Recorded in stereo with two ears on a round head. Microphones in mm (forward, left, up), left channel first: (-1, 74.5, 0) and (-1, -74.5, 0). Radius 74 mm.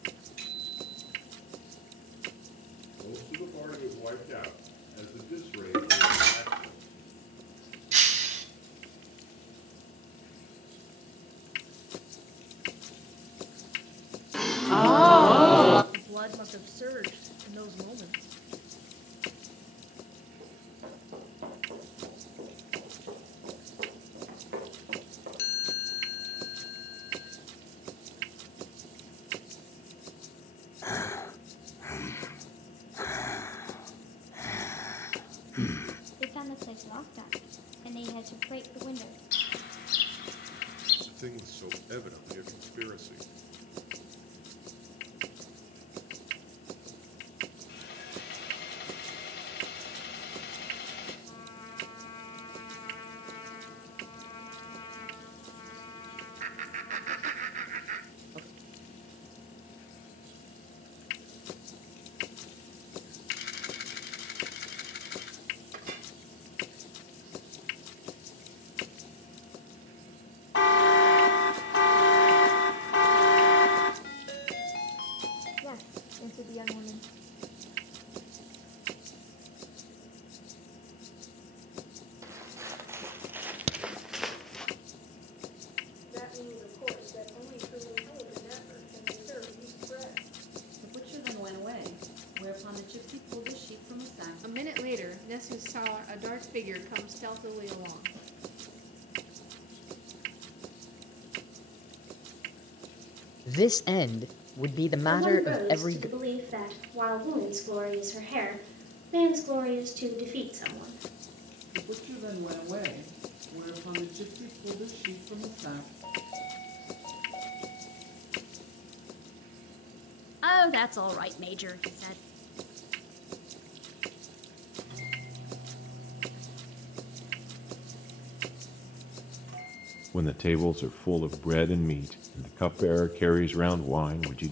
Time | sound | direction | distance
0.4 | a bicycle bell | 65° right (ahead or behind) | 8 m
3.0 | a man speaking | 50° left (ahead or behind) | 5.5 m
5.7 | crumpling | 80° right | 2.5 m
7.9 | breaking glass | 50° right (ahead or behind) | 2.5 m
14.3 | a gasp | centre (ahead or behind) | 0.7 m
15.9 | a woman speaking | 60° right (ahead or behind) | 1.6 m
20.4 | running footsteps | 50° right (ahead or behind) | 8.5 m
25.4 | a chime | 70° left (ahead or behind) | 4 m
30.8 | a gasp | 15° left (ahead or behind) | 0.6 m
36.2 | a woman speaking | 35° left (ahead or behind) | 2.5 m
39.3 | a bird | 65° left (ahead or behind) | 3 m
41.1 | a man speaking | 65° right (ahead or behind) | 1.6 m
47.7 | sawing | 75° left (ahead or behind) | 4.5 m
51.3 | a trumpet | 25° left (ahead or behind) | 7 m
56.4 | laughter | 50° right (ahead or behind) | 1.0 m
63.3 | a camera shutter | 75° left (ahead or behind) | 4 m
65.7 | a clink | 55° right (ahead or behind) | 3 m
70.5 | a buzzer | 90° left | 3.5 m
74.0 | a ringtone | 70° left (ahead or behind) | 4 m
75.6 | a woman speaking | 25° left (ahead or behind) | 1.2 m
82.2 | footsteps | 20° right (ahead or behind) | 2.5 m
83.7 | a crack | 40° right (ahead or behind) | 0.8 m
86.1 | a woman speaking | 15° left (ahead or behind) | 8 m
90.8 | a woman speaking | 80° right | 8 m
94.4 | a woman speaking | 50° right (ahead or behind) | 1.4 m
98.2 | a snare drum | 20° right (ahead or behind) | 9.5 m
103.5 | a man speaking | 25° left (ahead or behind) | 0.6 m
105.1 | a woman speaking | 55° right (ahead or behind) | 6 m
111.7 | a woman speaking | 80° right | 4 m
116.0 | a chime | 20° left (ahead or behind) | 4.5 m
120.4 | a woman speaking | 85° left | 1.0 m
124.8 | a microwave | 80° right | 5 m
130.1 | a man speaking | 10° left (ahead or behind) | 0.6 m